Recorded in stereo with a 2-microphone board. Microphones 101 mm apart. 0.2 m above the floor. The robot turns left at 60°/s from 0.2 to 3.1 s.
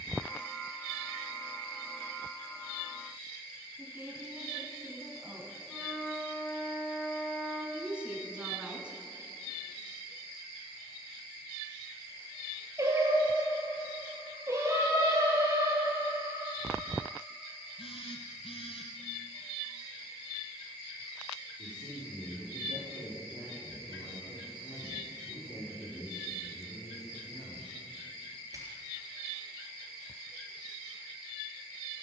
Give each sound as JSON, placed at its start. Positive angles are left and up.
{"t": 3.8, "sound": "a woman speaking", "side_deg": -20, "distance_m": 1.6}
{"t": 5.7, "sound": "a flute", "side_deg": 15, "distance_m": 1.6}
{"t": 7.7, "sound": "a woman speaking", "side_deg": -10, "distance_m": 1.7}
{"t": 12.8, "sound": "singing", "side_deg": -30, "distance_m": 2.0}
{"t": 17.8, "sound": "a phone buzzing", "side_deg": 70, "distance_m": 1.4}
{"t": 21.6, "sound": "a man speaking", "side_deg": 70, "distance_m": 5.5}
{"t": 28.5, "sound": "a finger snap", "side_deg": -35, "distance_m": 3.0}